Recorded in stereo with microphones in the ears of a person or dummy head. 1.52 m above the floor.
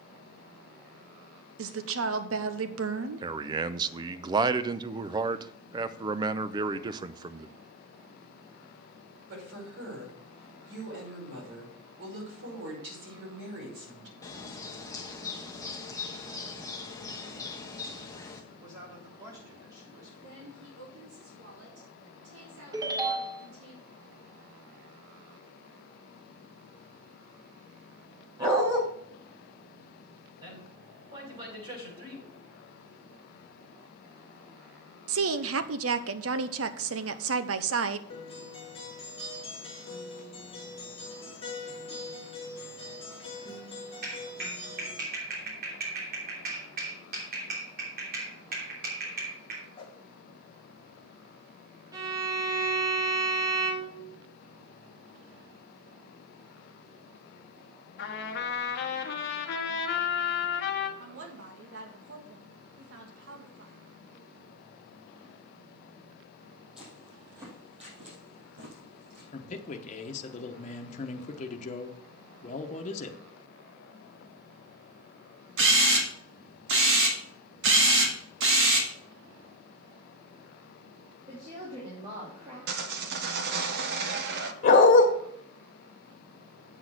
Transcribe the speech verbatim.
Is the child badly burned? Mary Annesley glided into her heart after a manner very different from the... But for her, you and her mother will look forward to see her married someday. Was out of the question as she whispered. Then he opens his wallet, takes out the bottle containing... Then why divide the treasure three? Seeing Happy Jack and Johnny Chuck sitting up side by side, From Pickwick, eh? Said the little man, turning quickly to Joe. Well, what is it? The children in Mauve cracked.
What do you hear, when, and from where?
1.6 s a woman speaking: 85° right, 1.0 m
3.2 s a man speaking: 30° right (ahead or behind), 0.6 m
9.3 s a woman speaking: 65° right (ahead or behind), 5.5 m
14.2 s a bird: 20° left (ahead or behind), 1.2 m
18.5 s a man speaking: 15° right (ahead or behind), 3 m
20.1 s a woman speaking: 65° right (ahead or behind), 3 m
22.7 s a ringtone: 30° right (ahead or behind), 1.9 m
28.4 s a dog barking: 20° right (ahead or behind), 4 m
30.4 s a man speaking: 25° right (ahead or behind), 6.5 m
35.1 s a woman speaking: 80° right, 0.8 m
38.1 s a guitar: 30° left (ahead or behind), 3.5 m
44.0 s a clap: 50° right (ahead or behind), 3 m
49.8 s a whoosh: 30° left (ahead or behind), 1.7 m
51.9 s a violin: 20° right (ahead or behind), 1.3 m
58.0 s a trumpet: 60° left (ahead or behind), 1.3 m
61.0 s a woman speaking: 65° right (ahead or behind), 1.7 m
66.8 s footsteps: 5° right (ahead or behind), 3.5 m; by 69.2 s 60° right (ahead or behind), 4.5 m
69.3 s a man speaking: 40° left (ahead or behind), 1.1 m
75.6 s a camera shutter: 70° right (ahead or behind), 1.9 m
81.3 s a woman speaking: 20° right (ahead or behind), 2.5 m
82.7 s sawing: 65° right (ahead or behind), 1.4 m
84.6 s a dog barking: 45° left (ahead or behind), 2.5 m